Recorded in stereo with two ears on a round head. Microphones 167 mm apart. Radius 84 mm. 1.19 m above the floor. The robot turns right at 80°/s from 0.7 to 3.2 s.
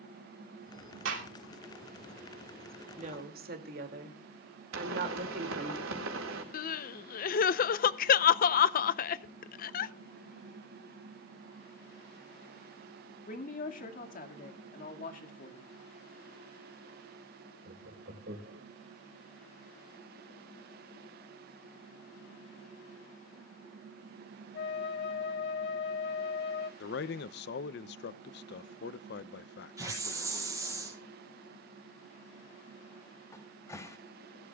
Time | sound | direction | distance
1.1 | a gunshot | 75° right (ahead or behind) | 3 m
3.0 | a woman speaking | 35° right (ahead or behind) | 2.5 m
4.7 | a pop | 85° right | 4.5 m
6.5 | crying | 50° left (ahead or behind) | 0.5 m
13.3 | a woman speaking | 50° left (ahead or behind) | 2.0 m
17.6 | laughter | 65° right (ahead or behind) | 4 m
24.5 | a flute | 65° left (ahead or behind) | 0.9 m
26.8 | a man speaking | 60° left (ahead or behind) | 0.5 m
29.8 | a hiss | 20° right (ahead or behind) | 9 m
33.3 | a cupboard door | 15° left (ahead or behind) | 3.5 m